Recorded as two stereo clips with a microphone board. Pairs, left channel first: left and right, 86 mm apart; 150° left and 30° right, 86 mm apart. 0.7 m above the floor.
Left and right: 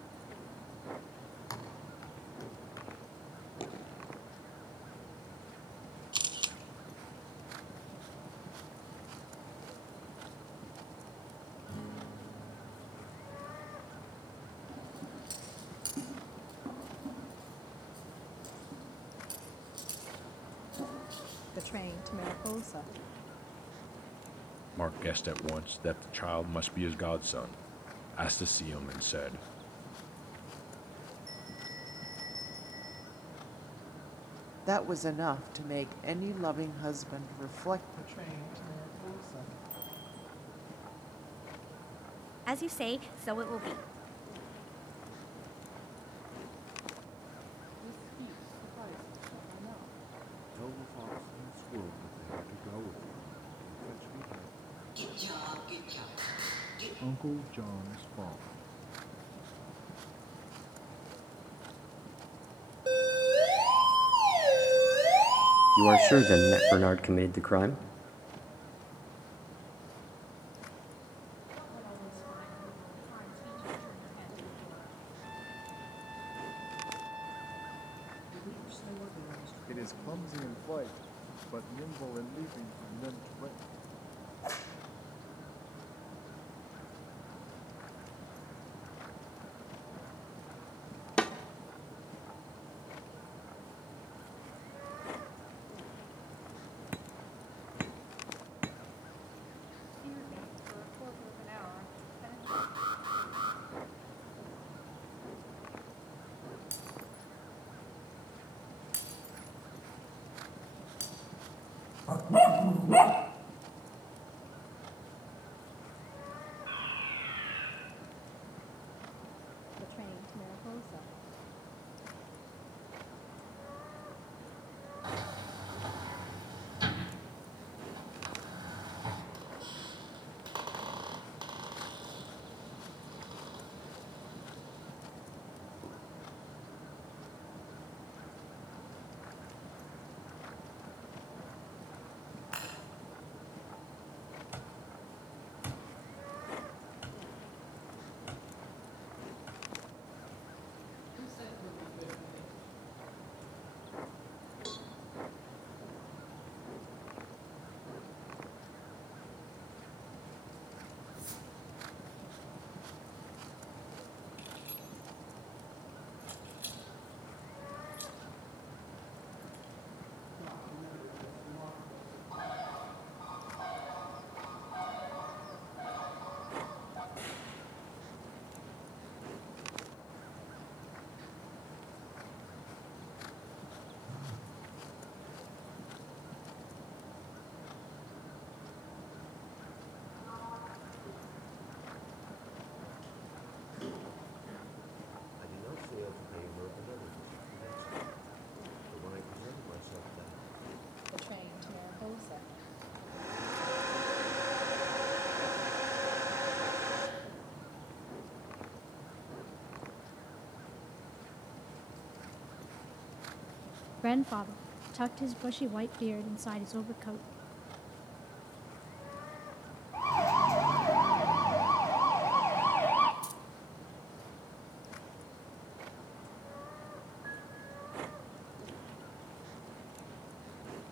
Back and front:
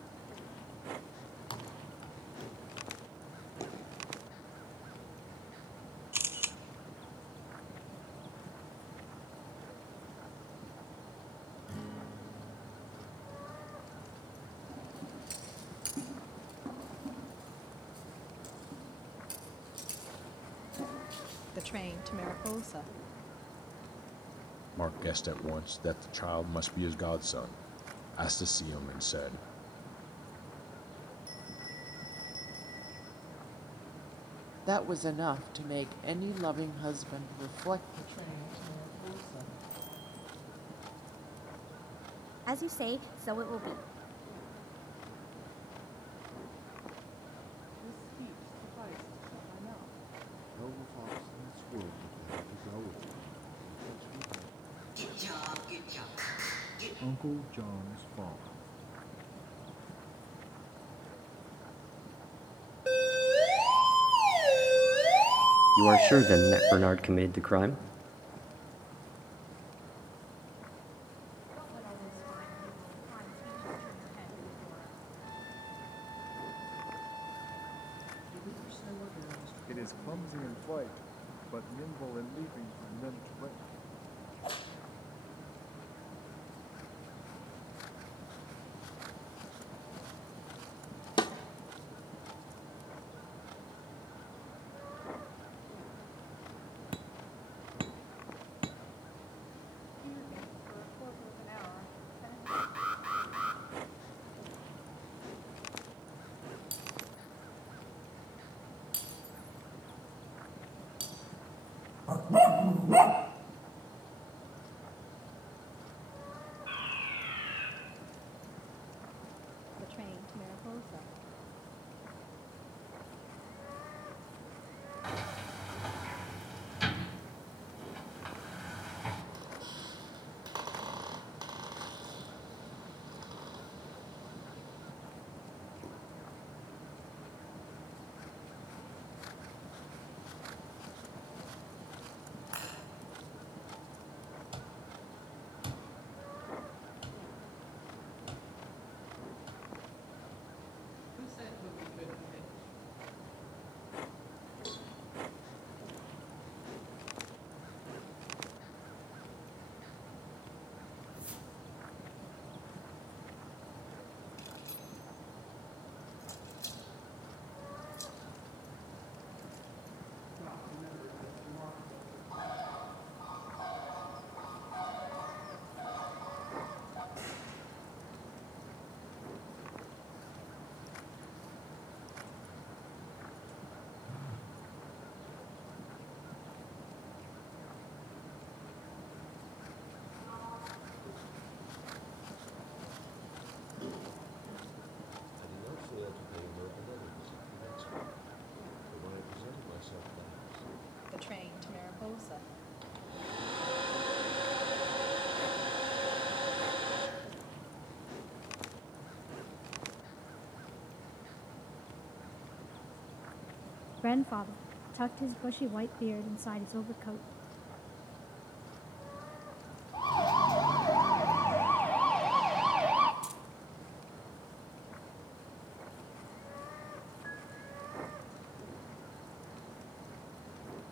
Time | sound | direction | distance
1.5 | typing on a keyboard | 135° left | 2 m
3.6 | a dropped coin | 100° left | 4 m
6.1 | a camera shutter | 90° right | 0.6 m
11.7 | a guitar | 55° left | 6.5 m
14.7 | scissors | 60° right | 9.5 m
21.6 | a woman speaking | 65° left | 0.8 m
24.8 | a man speaking | 155° left | 0.7 m
31.3 | a bell | 40° right | 5.5 m
34.7 | a woman speaking | 45° right | 0.7 m
38.0 | a woman speaking | 155° left | 3.5 m
39.7 | a bicycle bell | 15° left | 5.5 m
42.5 | a woman speaking | 5° right | 0.6 m
47.8 | a woman speaking | 75° right | 1.5 m
50.5 | a man speaking | 35° right | 1.1 m
55.0 | singing | 90° right | 5 m
57.0 | a man speaking | 45° right | 0.5 m
62.9 | a siren | 105° right | 5 m
65.8 | a man speaking | 40° left | 1.0 m
71.5 | a woman speaking | 80° left | 7 m
75.2 | a trumpet | 170° right | 4 m
78.3 | a woman speaking | 70° left | 8.5 m
79.7 | a man speaking | 115° left | 0.8 m
84.3 | a crack | 145° left | 1.2 m
91.2 | a snare drum | 170° left | 1.2 m
96.9 | hammering | 25° right | 0.6 m
100.0 | a woman speaking | 155° right | 3 m
102.5 | an alarm | 110° right | 2.5 m
106.7 | breaking glass | 30° right | 3.5 m
112.1 | a dog barking | 25° left | 2.5 m
116.7 | a fire alarm | 55° right | 8 m
119.8 | a woman speaking | 45° left | 1.0 m
125.0 | a sliding door | 120° right | 2.5 m
129.3 | a squeak | 65° right | 0.8 m
135.8 | a pop | 20° left | 8 m
142.5 | breaking glass | 10° left | 8.5 m
144.5 | an alarm clock | 25° right | 2 m
151.2 | a man speaking | 50° left | 9.5 m
154.7 | a cowbell | 170° left | 1.4 m
161.1 | a whoosh | 105° right | 1.8 m
164.4 | keys jangling | 155° right | 3 m
170.4 | a woman speaking | 80° right | 9.5 m
172.3 | a bird | 115° left | 6 m
177.2 | a gunshot | 25° left | 5 m
184.1 | a phone buzzing | 140° right | 0.7 m
190.2 | a sliding door | 5° left | 6 m
195.4 | a man speaking | 30° right | 3 m
201.1 | a woman speaking | 115° right | 3.5 m
202.8 | a hair dryer | 35° right | 3 m
214.0 | a woman speaking | 175° right | 0.5 m
219.9 | a siren | 140° left | 3 m
223.2 | keys jangling | 50° left | 1.3 m
227.2 | a piano | 145° right | 1.9 m